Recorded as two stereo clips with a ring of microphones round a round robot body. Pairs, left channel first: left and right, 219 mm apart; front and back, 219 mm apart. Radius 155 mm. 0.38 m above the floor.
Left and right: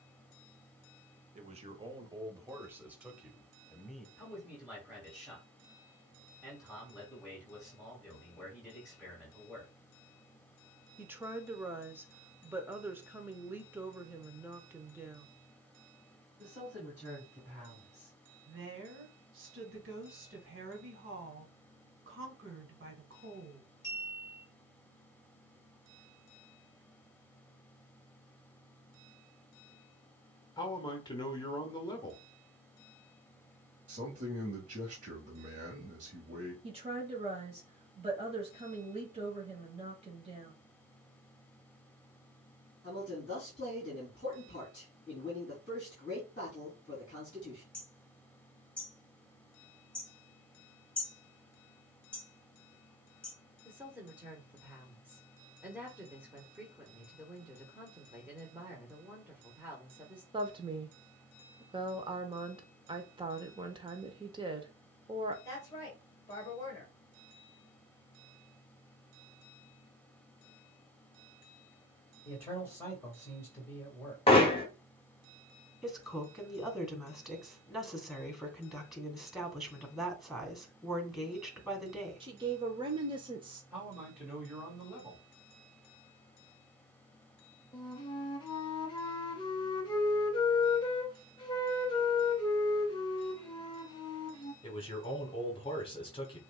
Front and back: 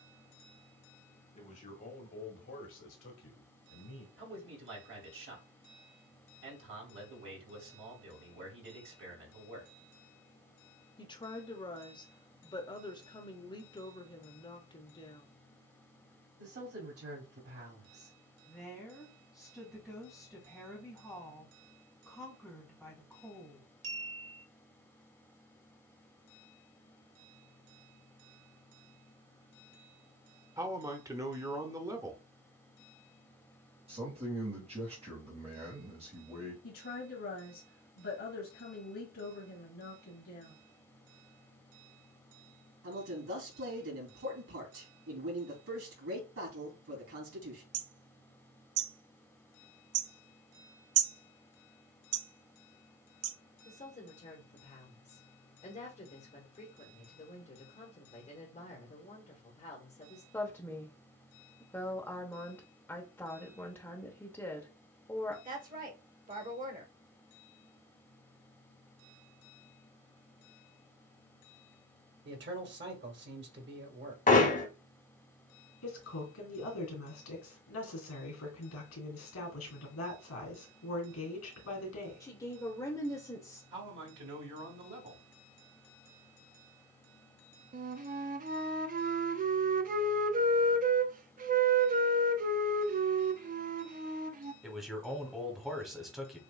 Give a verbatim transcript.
It was your own old horse as took you, and me. Come with me to my private shop. And Tom led the way to a small building where he did experimental work. He tried to rise, but others coming leaped over him and knocked him down. The Sultan returned to the palace. There stood the ghost of Harrowby Hall, conquered by the cold. How am I to know you're on the level? Something in the gesture of the man as he waved. He tried to rise, but others coming leaped over him and knocked him down. Hamilton thus played an important part in winning the first great battle for the Constitution. The Sultan returned to the palace, and after this went frequently to the window to contemplate and admire the wonderful palace of his... Loved me. Well, Armand, I thought at one time that he did. Or... That's right, Barbara Werner. The eternal cycle seems to be at work. His cook and the other domestics necessary for conducting an establishment of that size were engaged by the day. She gave a reminiscence. How am I to know you're on the level? It was your own old horse as took you.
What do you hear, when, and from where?
1.4 s a man speaking: 50° right, 1.2 m; by 4.1 s 5° left, 2 m
4.2 s a man speaking: 175° right, 2.5 m
11.0 s a woman speaking: 25° right, 0.8 m
16.4 s a woman speaking: 175° right, 2.5 m
18.5 s a woman speaking: 90° right, 1.6 m
23.8 s a clink: 170° right, 1.2 m
30.6 s a man speaking: 125° left, 0.9 m
33.9 s a man speaking: 130° right, 1.3 m
36.6 s a woman speaking: 30° right, 1.8 m
42.8 s a man speaking: 165° left, 3.5 m
47.7 s hammering: 175° left, 0.5 m
53.6 s a woman speaking: 15° right, 1.4 m
60.3 s a woman speaking: 70° right, 0.8 m
65.5 s a woman speaking: 160° left, 1.6 m
72.2 s a man speaking: 170° left, 1.8 m
74.3 s hammering: 35° left, 1.3 m
75.8 s a woman speaking: straight ahead, 3 m
82.2 s a woman speaking: 60° right, 0.8 m
83.7 s a man speaking: 175° right, 1.9 m
87.7 s a flute: 155° left, 0.5 m
94.6 s a man speaking: 95° left, 1.5 m